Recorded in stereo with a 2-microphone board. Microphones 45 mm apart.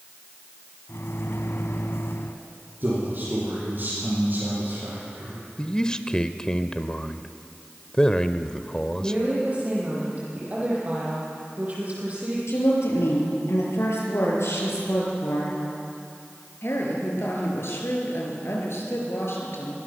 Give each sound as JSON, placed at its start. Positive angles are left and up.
{"t": 0.9, "sound": "a microwave", "side_deg": 70, "distance_m": 1.6}
{"t": 2.8, "sound": "a man speaking", "side_deg": -50, "distance_m": 9.0}
{"t": 5.6, "sound": "a man speaking", "side_deg": 20, "distance_m": 1.0}
{"t": 9.0, "sound": "a woman speaking", "side_deg": -30, "distance_m": 9.5}
{"t": 12.5, "sound": "a woman speaking", "side_deg": 70, "distance_m": 7.0}
{"t": 16.6, "sound": "a woman speaking", "side_deg": 65, "distance_m": 6.5}